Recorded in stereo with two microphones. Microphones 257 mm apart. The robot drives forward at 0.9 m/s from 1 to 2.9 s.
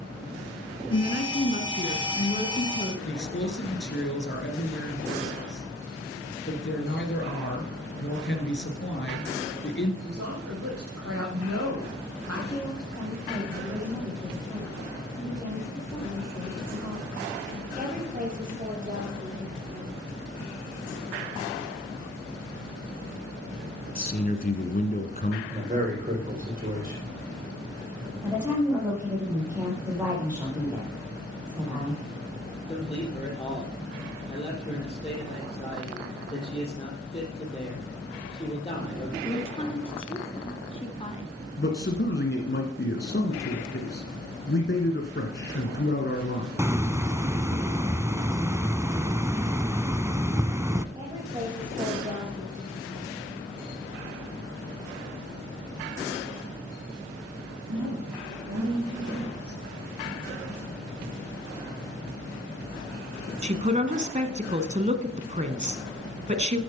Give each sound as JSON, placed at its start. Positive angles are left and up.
{"t": 0.9, "sound": "a woman speaking", "side_deg": 40, "distance_m": 1.9}
{"t": 3.0, "sound": "a man speaking", "side_deg": 45, "distance_m": 2.5}
{"t": 10.0, "sound": "a woman speaking", "side_deg": -70, "distance_m": 6.0}
{"t": 12.5, "sound": "a woman speaking", "side_deg": 15, "distance_m": 6.0}
{"t": 17.8, "sound": "a woman speaking", "side_deg": -30, "distance_m": 4.0}
{"t": 23.9, "sound": "a man speaking", "side_deg": 35, "distance_m": 1.5}
{"t": 25.5, "sound": "a man speaking", "side_deg": -30, "distance_m": 5.5}
{"t": 28.2, "sound": "a woman speaking", "side_deg": -10, "distance_m": 6.0}
{"t": 32.7, "sound": "a man speaking", "side_deg": 20, "distance_m": 6.0}
{"t": 39.2, "sound": "a woman speaking", "side_deg": 25, "distance_m": 1.1}
{"t": 41.6, "sound": "a man speaking", "side_deg": 45, "distance_m": 1.6}
{"t": 46.6, "sound": "a hiss", "side_deg": -10, "distance_m": 0.8}
{"t": 51.0, "sound": "a woman speaking", "side_deg": -15, "distance_m": 6.5}
{"t": 57.7, "sound": "a woman speaking", "side_deg": -60, "distance_m": 3.0}
{"t": 63.4, "sound": "a man speaking", "side_deg": -30, "distance_m": 1.1}